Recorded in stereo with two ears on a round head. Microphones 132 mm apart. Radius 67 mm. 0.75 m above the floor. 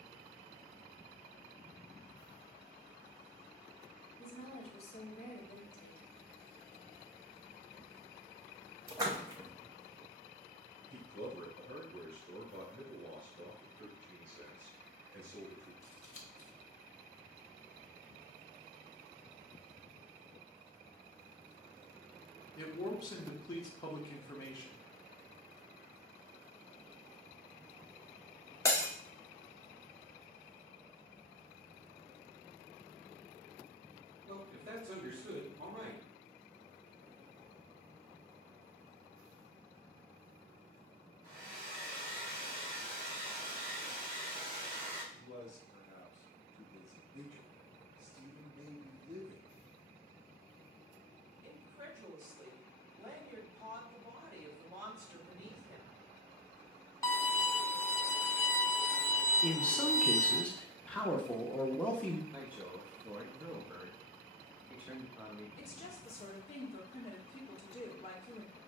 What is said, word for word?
His knowledge was so very limited. Pete Glover at the hardware store bought Nibelwasp stock at thirteen cents and sold it for It warps and depletes public information. Well, if that's understood, all right. Was perhaps too busy thinking, Stephen may be living. Incredulously, Lanyard pawed the body of the monster beneath him. In some cases, powerful or wealthy... Hi, Joe. Lord Milburn. He turned upon me. It's just the sort of thing for primitive people to do, like you and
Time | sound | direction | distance
4.2 | a woman speaking | 30° left (ahead or behind) | 1.2 m
8.9 | a splash | 25° right (ahead or behind) | 1.0 m
10.9 | a man speaking | 55° right (ahead or behind) | 2.0 m
15.8 | scissors | 55° left (ahead or behind) | 1.1 m
22.6 | a man speaking | 25° left (ahead or behind) | 0.9 m
28.6 | breaking glass | 20° left (ahead or behind) | 0.8 m
34.2 | a man speaking | 60° right (ahead or behind) | 2 m
41.2 | a hair dryer | 30° right (ahead or behind) | 2.5 m
45.1 | a man speaking | 50° left (ahead or behind) | 1.3 m
47.1 | a man speaking | 30° right (ahead or behind) | 1.3 m
51.4 | a woman speaking | 20° right (ahead or behind) | 1.9 m
57.0 | a violin | 20° left (ahead or behind) | 1.0 m
59.4 | a man speaking | 10° left (ahead or behind) | 0.7 m
62.3 | a man speaking | 10° right (ahead or behind) | 0.7 m
65.6 | a woman speaking | 40° left (ahead or behind) | 1.4 m